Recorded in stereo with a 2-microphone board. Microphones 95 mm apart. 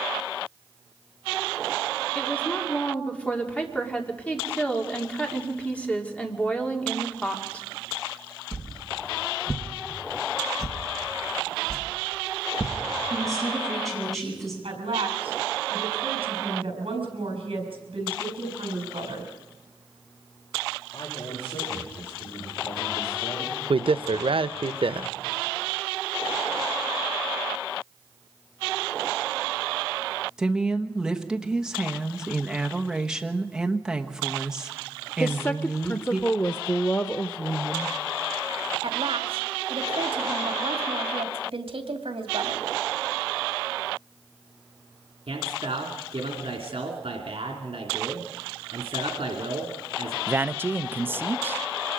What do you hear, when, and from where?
2.1 s a woman speaking: 15° left (ahead or behind), 2.5 m
8.5 s a whoosh: 5° left (ahead or behind), 2.5 m
13.1 s a woman speaking: centre (ahead or behind), 9.5 m
14.6 s a woman speaking: 70° right (ahead or behind), 6 m
20.9 s a man speaking: 70° left (ahead or behind), 5 m
23.7 s a man speaking: 65° right (ahead or behind), 0.6 m
30.4 s a woman speaking: 10° right (ahead or behind), 1.2 m
35.2 s a woman speaking: 20° left (ahead or behind), 0.5 m
38.8 s a woman speaking: 75° right (ahead or behind), 2.5 m
45.3 s a man speaking: 80° right, 2.5 m
50.3 s a man speaking: 20° right (ahead or behind), 0.5 m